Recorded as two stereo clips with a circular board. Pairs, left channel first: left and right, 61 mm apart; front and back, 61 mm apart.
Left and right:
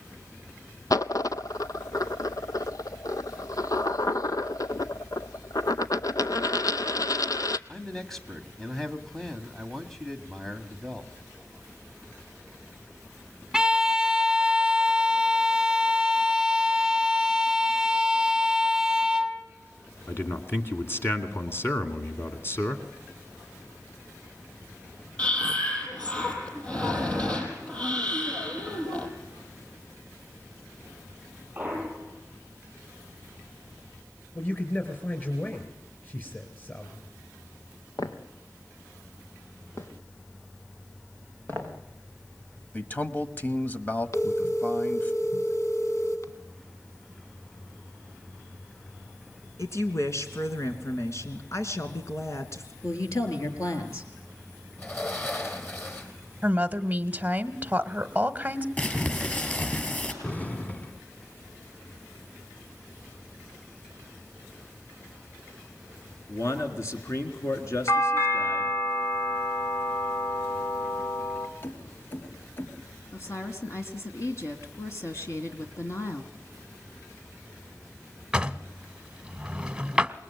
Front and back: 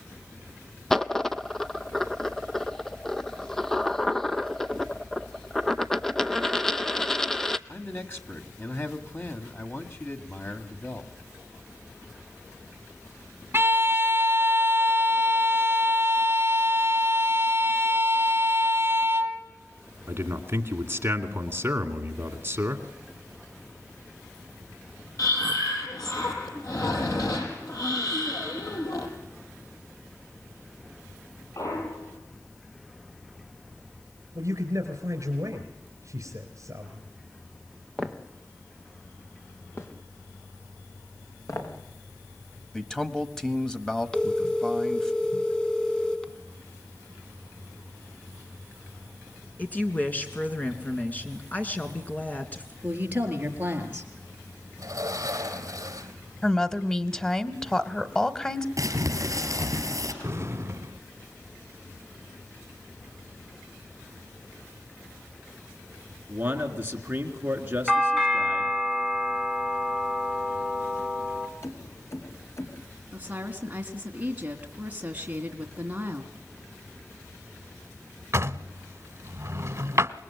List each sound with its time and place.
0.9 s a dropped coin: 80° left, 0.6 m
7.7 s a man speaking: 10° left, 2 m
13.5 s a violin: 175° right, 1.6 m
20.1 s a man speaking: 135° left, 2.5 m
25.2 s breathing: 20° left, 5.5 m
31.6 s a clunk: 30° right, 6.5 m
34.4 s a man speaking: 150° left, 3.5 m
38.0 s footsteps: 85° left, 3 m; by 41.7 s 30° left, 6.5 m
42.7 s a man speaking: 70° left, 1.2 m
44.1 s a phone ringing: 75° left, 1.5 m
49.6 s a woman speaking: 60° left, 3 m
52.8 s a woman speaking: 120° left, 4 m
54.8 s a sliding door: 150° left, 3.5 m
56.4 s a woman speaking: 65° right, 1.1 m
58.8 s crumpling: 155° left, 5 m
60.2 s an explosion: 150° left, 1.5 m
66.3 s a man speaking: 120° left, 3.5 m
67.9 s a doorbell: 85° left, 2.5 m
71.6 s keys jangling: 35° left, 3 m
73.1 s a woman speaking: 120° left, 2.5 m
78.3 s a drawer: 165° right, 0.9 m